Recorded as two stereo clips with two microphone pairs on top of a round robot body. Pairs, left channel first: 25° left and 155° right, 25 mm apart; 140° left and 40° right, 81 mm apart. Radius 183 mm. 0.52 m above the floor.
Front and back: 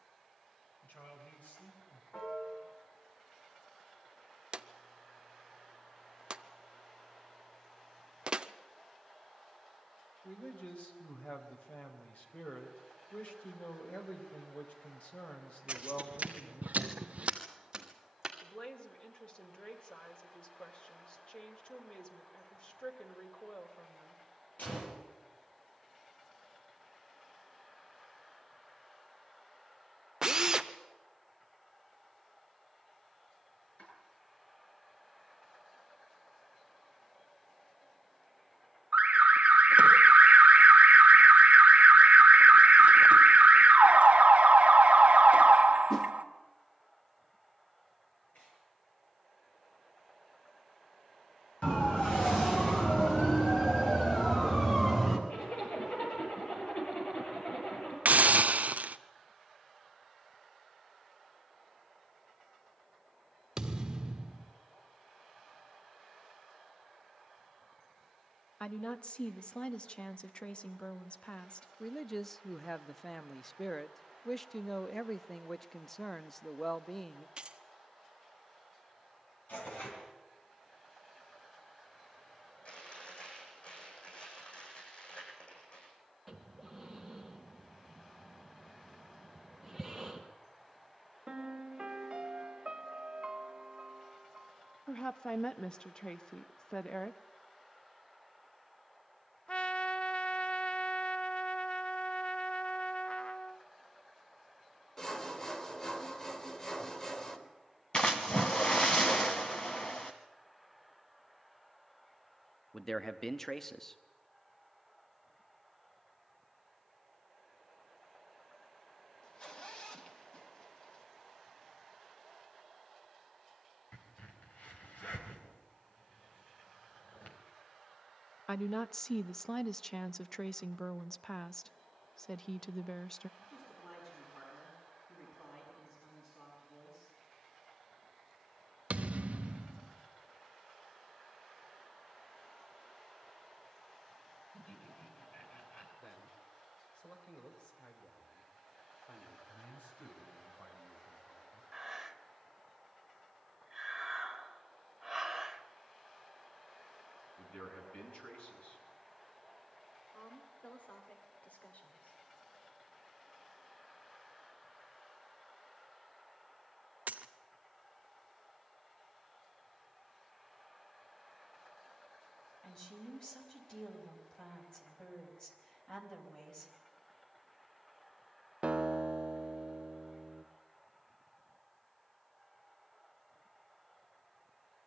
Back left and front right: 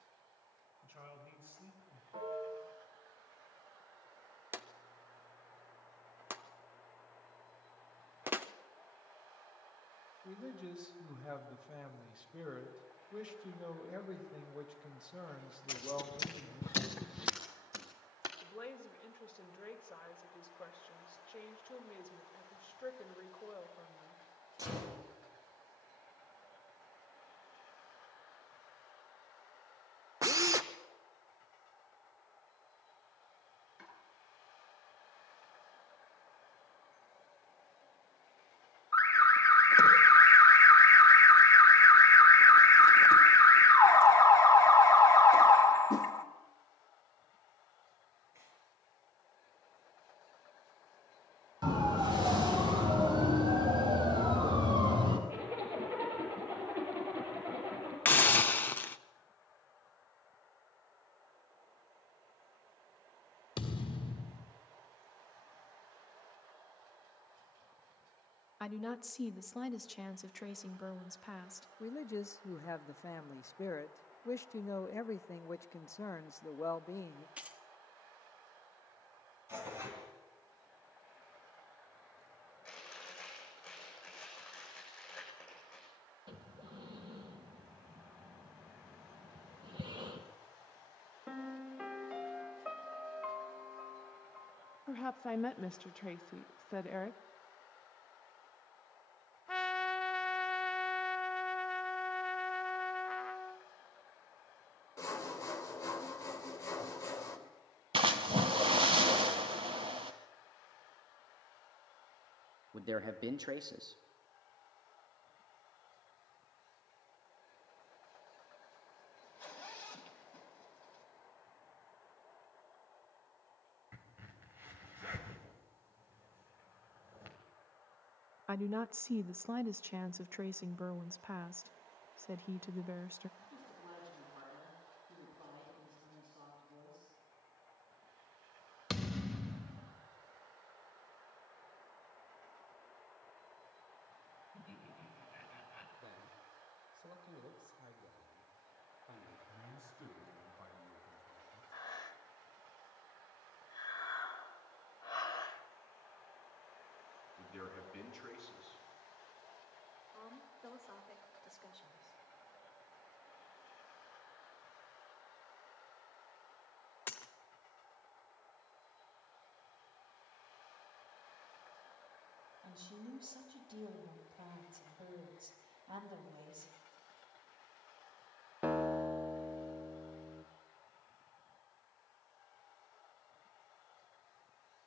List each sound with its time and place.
0.8 s a man speaking: 25° left, 4.5 m
2.1 s a piano: 25° right, 4 m
4.5 s a drawer: 105° right, 0.6 m
10.2 s a man speaking: 40° left, 3.5 m
15.7 s footsteps: 160° left, 1.8 m; by 18.3 s 80° right, 2 m
18.4 s a woman speaking: 70° left, 3 m
24.6 s a gunshot: 5° left, 6.5 m
30.2 s a drill: 90° right, 0.7 m
33.8 s chopping: 40° left, 9.5 m
38.9 s an alarm: 165° right, 1.9 m
45.9 s a whoosh: 95° left, 0.8 m
48.3 s tearing paper: 15° left, 8 m
51.6 s a siren: 10° right, 6 m; by 55.2 s 55° right, 4.5 m
55.3 s a zipper: 20° left, 6 m
58.0 s a hiss: 150° right, 0.7 m
63.6 s a thud: 135° left, 1.6 m
68.6 s a woman speaking: 55° left, 1.4 m
71.8 s a man speaking: 110° left, 0.8 m
77.4 s keys jangling: 115° right, 1.5 m
79.5 s tearing paper: 20° left, 4 m
82.7 s chewing: 60° left, 9 m
86.3 s breathing: 65° right, 1.6 m
91.3 s a piano: 120° right, 1.4 m
94.9 s a woman speaking: 70° left, 1.0 m
99.5 s a trumpet: 65° left, 0.8 m
105.0 s sawing: 90° left, 3 m
107.9 s a splash: 30° right, 0.8 m
112.7 s a man speaking: 55° right, 1.0 m
119.2 s a zipper: 70° left, 3 m
123.9 s a crack: 25° left, 3 m
128.5 s a woman speaking: 45° right, 0.7 m
133.4 s a man speaking: 35° right, 6 m
138.9 s a thud: 130° right, 1.2 m
144.5 s laughter: 60° left, 7.5 m
146.0 s a man speaking: 25° right, 3 m
149.5 s a man speaking: 15° left, 5.5 m
151.7 s breathing: 130° left, 2 m
157.4 s a man speaking: 50° left, 7.5 m
160.1 s a woman speaking: 45° left, 2.5 m
167.1 s a dropped coin: 150° right, 0.5 m
172.6 s a woman speaking: 35° right, 4.5 m
178.6 s a guitar: 110° right, 1.0 m